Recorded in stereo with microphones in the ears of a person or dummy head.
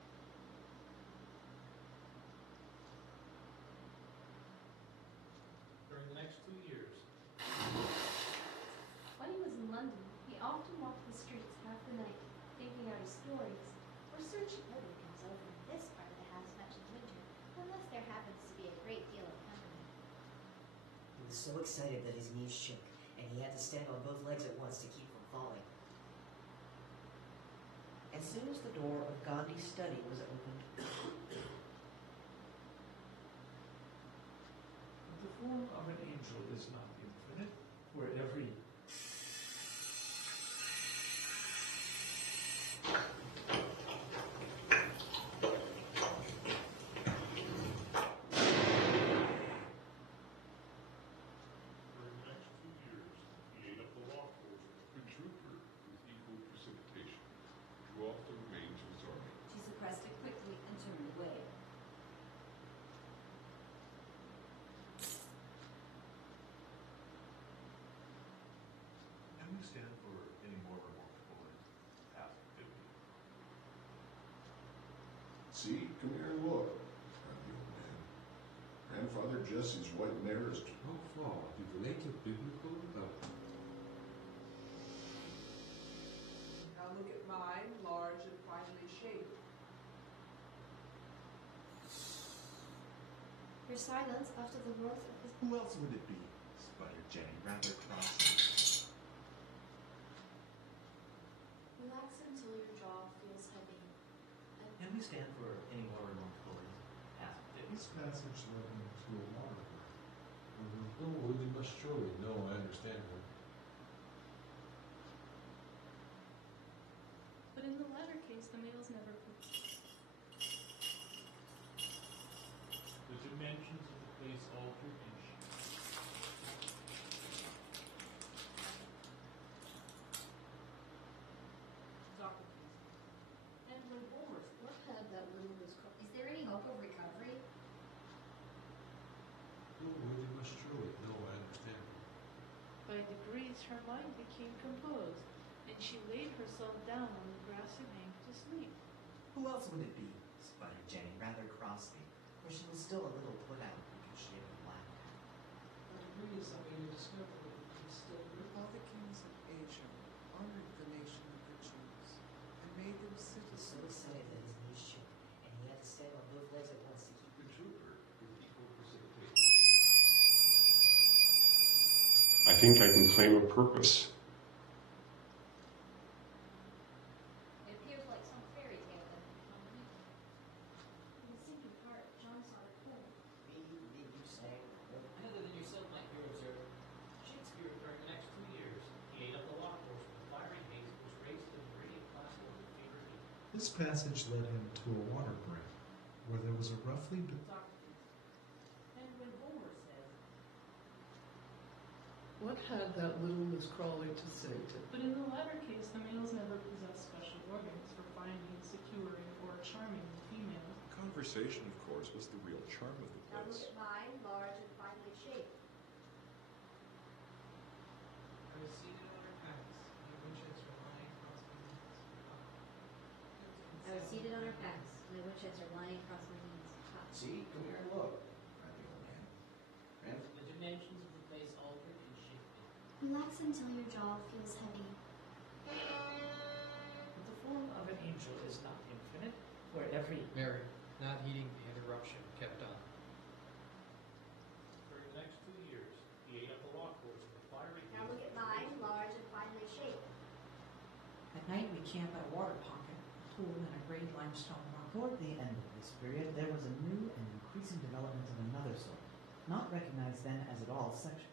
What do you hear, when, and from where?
5.9 s a man speaking: 55° right (ahead or behind), 1.2 m
7.4 s a splash: 15° right (ahead or behind), 1.1 m
9.2 s a woman speaking: 10° right (ahead or behind), 1.5 m
14.7 s a woman speaking: 5° left (ahead or behind), 0.7 m
21.2 s a man speaking: 55° right (ahead or behind), 1.4 m
28.1 s a woman speaking: 10° right (ahead or behind), 0.8 m
30.8 s a cough: 45° right (ahead or behind), 2 m
35.1 s a man speaking: 55° left (ahead or behind), 0.9 m
38.9 s an alarm clock: 75° left (ahead or behind), 1.6 m
42.8 s chewing: 40° left (ahead or behind), 0.8 m
48.2 s an explosion: 25° left (ahead or behind), 1.9 m
51.9 s a man speaking: 5° left (ahead or behind), 2 m
55.0 s a man speaking: 10° right (ahead or behind), 0.8 m
59.5 s a woman speaking: 75° left (ahead or behind), 0.8 m
65.0 s a dropped coin: 35° right (ahead or behind), 0.5 m
69.4 s a man speaking: 5° left (ahead or behind), 1.4 m
75.5 s a man speaking: 45° right (ahead or behind), 2 m
80.8 s a man speaking: 70° left (ahead or behind), 1.1 m
83.2 s a microwave: 15° right (ahead or behind), 1.4 m
86.7 s a woman speaking: 55° right (ahead or behind), 1.0 m
91.7 s laughter: 10° right (ahead or behind), 1.5 m
93.7 s a woman speaking: 40° right (ahead or behind), 0.9 m
95.4 s a man speaking: 65° right (ahead or behind), 0.5 m
97.5 s a dropped coin: 5° left (ahead or behind), 1.6 m
101.8 s a woman speaking: 30° right (ahead or behind), 2 m
104.8 s a man speaking: 45° right (ahead or behind), 0.9 m
107.7 s a man speaking: 75° left (ahead or behind), 1.1 m
111.0 s a man speaking: 30° left (ahead or behind), 0.9 m
117.6 s a woman speaking: 60° right (ahead or behind), 0.6 m
119.4 s a clink: 5° right (ahead or behind), 0.7 m
123.1 s a man speaking: 5° right (ahead or behind), 0.5 m
125.4 s crumpling: 25° right (ahead or behind), 0.6 m
132.2 s a man speaking: 70° left (ahead or behind), 1.7 m
134.6 s a woman speaking: 15° left (ahead or behind), 1.2 m
136.0 s a woman speaking: 80° left, 1.1 m
139.8 s a man speaking: 90° left, 0.6 m
142.9 s a woman speaking: 40° right (ahead or behind), 0.8 m
149.3 s a man speaking: 25° right (ahead or behind), 1.7 m
155.9 s a woman speaking: 20° left (ahead or behind), 1.9 m
158.5 s a woman speaking: 65° right (ahead or behind), 0.6 m
163.4 s a man speaking: 60° left (ahead or behind), 1.8 m
167.4 s a man speaking: 40° left (ahead or behind), 1.5 m
169.4 s a scream: 70° right (ahead or behind), 0.7 m
172.5 s a man speaking: 40° right (ahead or behind), 0.6 m
177.7 s a woman speaking: 5° left (ahead or behind), 1.5 m
181.2 s a woman speaking: 80° left, 0.5 m
183.4 s a man speaking: 10° right (ahead or behind), 2.0 m
185.2 s a man speaking: 35° right (ahead or behind), 1.1 m
187.8 s a man speaking: 50° left (ahead or behind), 1.7 m
193.5 s a man speaking: 50° left (ahead or behind), 0.6 m
197.4 s a man speaking: 10° left (ahead or behind), 1.2 m
202.4 s a woman speaking: 10° left (ahead or behind), 0.6 m
204.9 s a woman speaking: centre (ahead or behind), 1.3 m
210.9 s a man speaking: 65° right (ahead or behind), 0.5 m
213.3 s a woman speaking: 5° right (ahead or behind), 1.1 m
218.5 s a woman speaking: 25° left (ahead or behind), 2 m
223.8 s a woman speaking: centre (ahead or behind), 1.7 m
227.1 s a man speaking: 50° left (ahead or behind), 1.2 m
230.3 s a man speaking: 40° left (ahead or behind), 1.7 m
233.0 s a woman speaking: 70° left (ahead or behind), 0.7 m
235.7 s a violin: 25° right (ahead or behind), 2.0 m
237.2 s a man speaking: 40° right (ahead or behind), 0.8 m
240.3 s a man speaking: 30° right (ahead or behind), 0.9 m
244.9 s a man speaking: 10° left (ahead or behind), 0.7 m
247.9 s a woman speaking: 20° left (ahead or behind), 1.9 m
251.3 s a man speaking: 5° left (ahead or behind), 1.0 m
254.9 s a man speaking: 15° right (ahead or behind), 0.5 m